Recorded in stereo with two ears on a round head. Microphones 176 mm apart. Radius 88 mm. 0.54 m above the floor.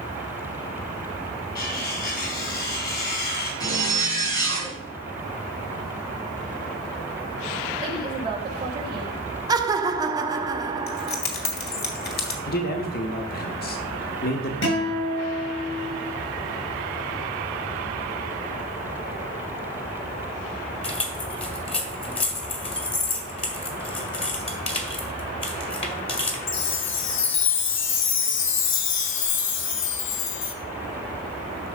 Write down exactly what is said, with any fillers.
Did everything in our hands. Made the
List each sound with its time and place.
1.6 s cutlery clinking: 50° left (ahead or behind), 3 m
3.6 s a zipper: 20° left (ahead or behind), 3 m
7.8 s a woman speaking: 25° right (ahead or behind), 3 m
9.5 s laughter: 20° right (ahead or behind), 1.0 m
10.9 s keys jangling: 55° left (ahead or behind), 1.6 m
12.5 s a man speaking: 50° left (ahead or behind), 1.2 m
14.6 s a guitar: 60° left (ahead or behind), 6 m
20.8 s keys jangling: 30° left (ahead or behind), 1.7 m
26.5 s a chime: 65° left (ahead or behind), 1.1 m